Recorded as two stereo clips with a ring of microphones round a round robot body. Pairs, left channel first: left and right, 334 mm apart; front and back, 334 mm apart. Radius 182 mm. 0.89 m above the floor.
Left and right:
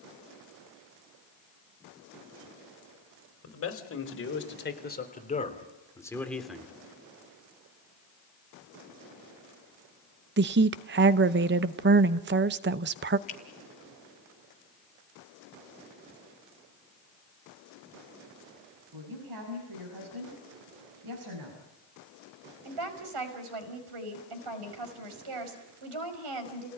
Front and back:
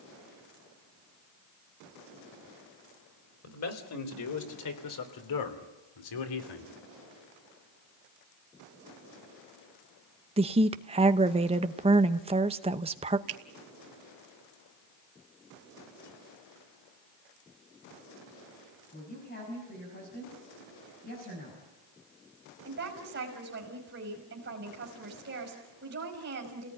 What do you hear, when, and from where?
3.4 s a man speaking: 45° left, 4.5 m; by 6.7 s 5° right, 3 m
10.4 s a woman speaking: 120° right, 0.8 m
13.3 s a finger snap: 160° left, 1.9 m
18.9 s a woman speaking: 70° right, 6 m
22.6 s a woman speaking: 115° right, 5.5 m